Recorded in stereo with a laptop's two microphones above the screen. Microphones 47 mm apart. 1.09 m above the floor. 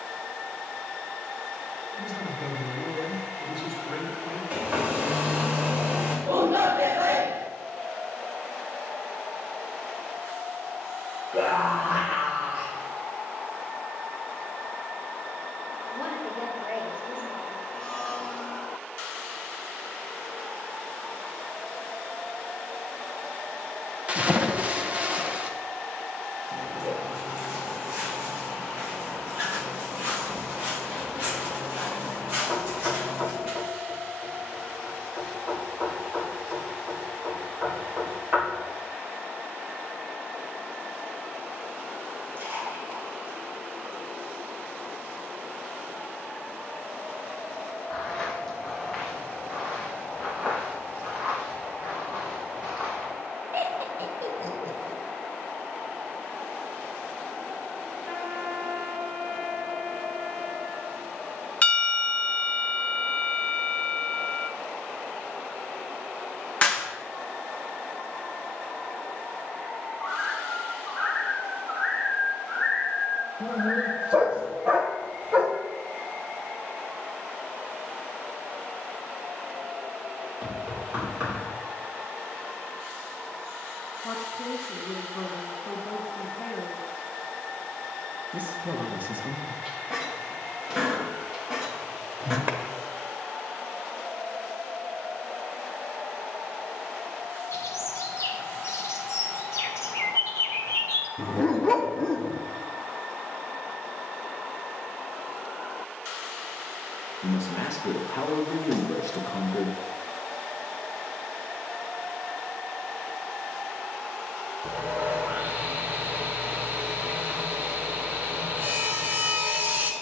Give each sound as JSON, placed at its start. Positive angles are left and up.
{"t": 1.9, "sound": "a man speaking", "side_deg": 0, "distance_m": 2.5}
{"t": 4.5, "sound": "a hair dryer", "side_deg": -30, "distance_m": 1.5}
{"t": 6.3, "sound": "a shout", "side_deg": -60, "distance_m": 0.5}
{"t": 11.3, "sound": "a scream", "side_deg": -30, "distance_m": 2.5}
{"t": 15.9, "sound": "a woman speaking", "side_deg": -35, "distance_m": 3.0}
{"t": 17.7, "sound": "a blender", "side_deg": 25, "distance_m": 0.9}
{"t": 24.1, "sound": "a splash", "side_deg": -25, "distance_m": 0.5}
{"t": 26.5, "sound": "footsteps", "side_deg": -10, "distance_m": 2.5}
{"t": 32.5, "sound": "knocking", "side_deg": -25, "distance_m": 4.0}
{"t": 42.3, "sound": "a splash", "side_deg": -45, "distance_m": 2.5}
{"t": 47.9, "sound": "footsteps", "side_deg": 20, "distance_m": 2.5}
{"t": 53.5, "sound": "laughter", "side_deg": -55, "distance_m": 1.1}
{"t": 58.0, "sound": "a trumpet", "side_deg": -45, "distance_m": 3.0}
{"t": 61.6, "sound": "a bell", "side_deg": 30, "distance_m": 0.5}
{"t": 66.6, "sound": "a clap", "side_deg": 30, "distance_m": 1.0}
{"t": 70.0, "sound": "a bird", "side_deg": 25, "distance_m": 3.0}
{"t": 73.4, "sound": "a dog barking", "side_deg": -20, "distance_m": 1.3}
{"t": 80.4, "sound": "knocking", "side_deg": -25, "distance_m": 2.5}
{"t": 84.0, "sound": "a woman speaking", "side_deg": 70, "distance_m": 1.6}
{"t": 88.3, "sound": "a woman speaking", "side_deg": -35, "distance_m": 0.8}
{"t": 89.7, "sound": "a squeak", "side_deg": -10, "distance_m": 1.0}
{"t": 92.5, "sound": "a clap", "side_deg": -45, "distance_m": 0.9}
{"t": 97.5, "sound": "a bird", "side_deg": 70, "distance_m": 0.5}
{"t": 101.2, "sound": "a dog barking", "side_deg": 20, "distance_m": 0.7}
{"t": 107.2, "sound": "a man speaking", "side_deg": 80, "distance_m": 0.7}
{"t": 108.7, "sound": "a snare drum", "side_deg": 0, "distance_m": 2.5}
{"t": 114.6, "sound": "sawing", "side_deg": -45, "distance_m": 1.1}